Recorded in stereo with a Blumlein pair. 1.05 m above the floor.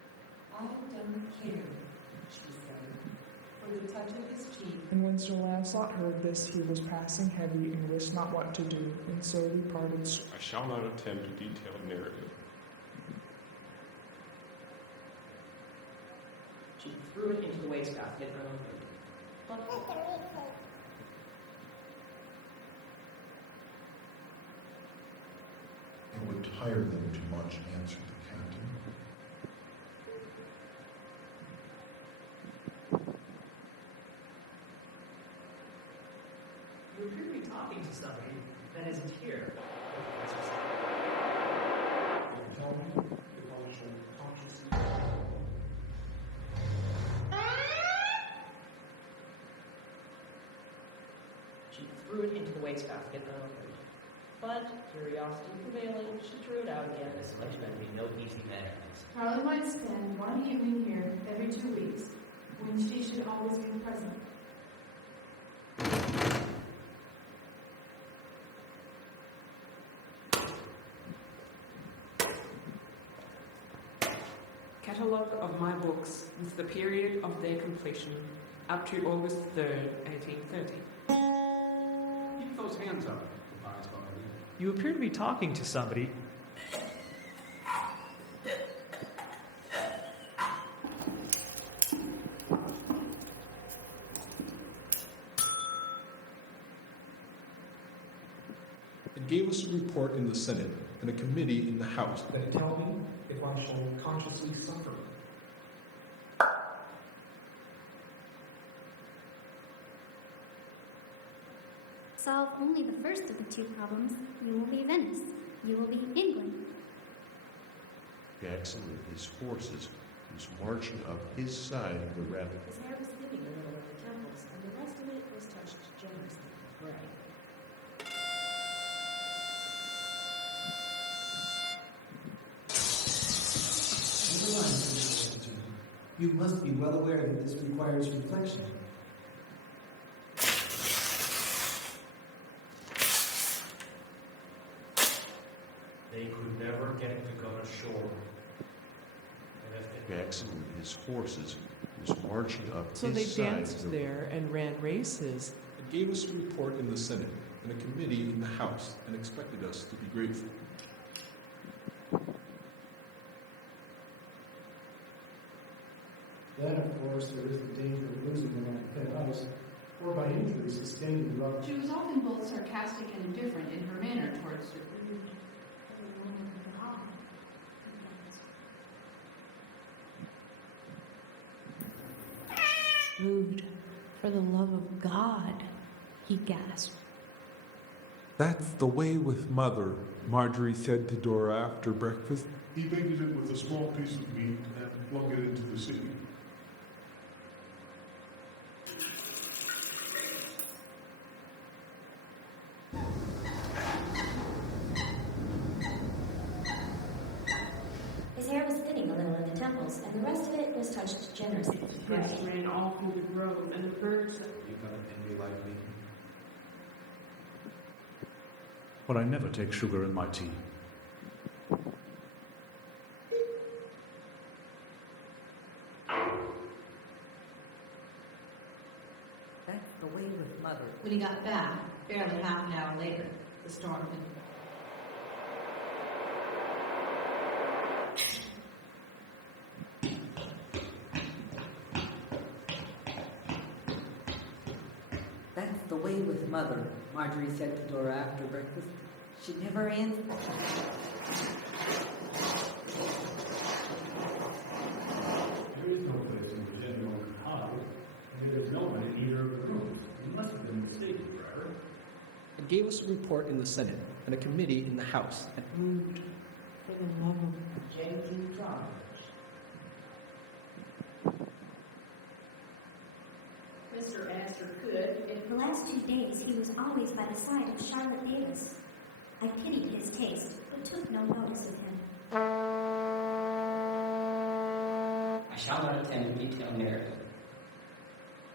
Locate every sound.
0.5 s a woman speaking: 35° right, 3.5 m
4.9 s a woman speaking: 55° right, 0.7 m
10.3 s a man speaking: 30° left, 1.0 m
16.8 s a woman speaking: 15° right, 2.5 m
19.7 s a child speaking: 50° left, 0.8 m
26.1 s a man speaking: straight ahead, 2 m
30.1 s a cowbell: 60° right, 1.0 m
36.9 s a man speaking: 35° right, 4 m
39.6 s a whoosh: 15° left, 1.5 m
42.3 s a man speaking: 60° right, 3.5 m
44.7 s a sliding door: 35° right, 2.5 m
47.3 s an alarm: 50° right, 0.8 m
51.7 s a woman speaking: 5° left, 2 m
57.1 s a man speaking: 50° right, 1.5 m
59.1 s a woman speaking: 40° right, 4 m
65.8 s a rattle: 10° left, 0.6 m
70.3 s hammering: 30° right, 0.9 m
74.8 s a woman speaking: 45° left, 1.0 m
81.1 s a guitar: 50° right, 1.7 m
82.4 s a man speaking: 15° right, 2.5 m
84.6 s a man speaking: 10° left, 0.7 m
86.6 s a cough: straight ahead, 2 m
90.8 s scissors: 65° right, 0.8 m
95.4 s a buzzer: 45° left, 1.9 m
99.2 s a man speaking: 20° left, 1.1 m
102.3 s a man speaking: 65° right, 1.7 m
106.4 s a clap: 20° right, 2 m
112.2 s a woman speaking: 60° left, 0.5 m
118.4 s a man speaking: straight ahead, 1.0 m
122.7 s a woman speaking: 25° right, 2 m
128.0 s a violin: straight ahead, 0.5 m
132.7 s a bird: 45° left, 0.8 m
134.3 s a man speaking: 45° left, 1.9 m
140.4 s tearing paper: straight ahead, 0.9 m
146.1 s a man speaking: 30° right, 3.5 m
150.1 s a man speaking: 10° left, 1.0 m
152.9 s a woman speaking: 25° right, 0.5 m
155.8 s a man speaking: 35° right, 1.0 m
160.8 s a squeak: 55° right, 1.0 m
166.6 s a man speaking: 35° right, 2.5 m
171.6 s a woman speaking: straight ahead, 2.5 m
174.9 s a woman speaking: 65° left, 1.3 m
181.8 s a cat meowing: 50° left, 0.6 m
183.2 s a woman speaking: 50° right, 0.6 m
188.4 s a man speaking: 5° left, 0.6 m
192.8 s a man speaking: 35° right, 2 m
198.9 s a running tap: 70° left, 0.9 m
200.6 s a dropped coin: 50° right, 1.2 m
202.9 s a bird: 15° left, 1.6 m
208.4 s a woman speaking: 25° right, 3.5 m
211.7 s a woman speaking: 55° right, 1.0 m
214.5 s a man speaking: 25° right, 2.5 m
219.1 s a man speaking: 10° left, 0.8 m
223.3 s a cowbell: 65° right, 3 m
226.1 s a clunk: straight ahead, 1.2 m
229.7 s a man speaking: 60° left, 0.5 m
231.0 s a woman speaking: 35° right, 3 m
234.4 s a whoosh: 15° right, 2.0 m
238.2 s a cough: 50° right, 3.5 m
240.0 s running footsteps: 25° right, 4 m
245.6 s a man speaking: 25° left, 1.6 m
250.3 s footsteps: 65° right, 3.5 m
255.7 s a man speaking: 70° right, 2.0 m
262.6 s a man speaking: 50° right, 0.6 m
265.7 s a woman speaking: 60° left, 0.7 m
267.7 s a man speaking: 50° right, 4 m
273.9 s a woman speaking: 55° left, 1.8 m
275.5 s a woman speaking: 65° left, 1.4 m
282.3 s a trumpet: 15° left, 0.5 m
285.5 s a man speaking: 55° right, 3.5 m